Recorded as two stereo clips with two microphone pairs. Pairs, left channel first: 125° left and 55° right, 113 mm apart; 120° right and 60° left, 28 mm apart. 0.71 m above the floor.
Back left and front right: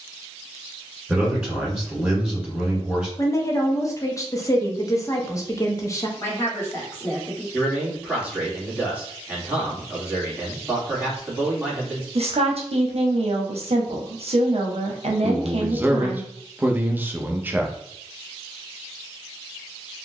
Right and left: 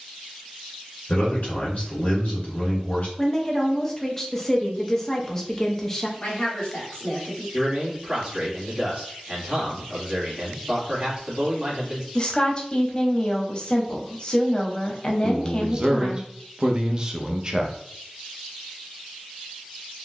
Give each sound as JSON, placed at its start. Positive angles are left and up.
{"t": 1.1, "sound": "a man speaking", "azimuth_deg": -140, "distance_m": 1.9}
{"t": 3.2, "sound": "a woman speaking", "azimuth_deg": 170, "distance_m": 0.8}
{"t": 6.2, "sound": "a woman speaking", "azimuth_deg": -170, "distance_m": 1.8}
{"t": 7.5, "sound": "a man speaking", "azimuth_deg": 20, "distance_m": 1.6}
{"t": 12.2, "sound": "a woman speaking", "azimuth_deg": -65, "distance_m": 1.0}
{"t": 15.2, "sound": "a man speaking", "azimuth_deg": 10, "distance_m": 0.7}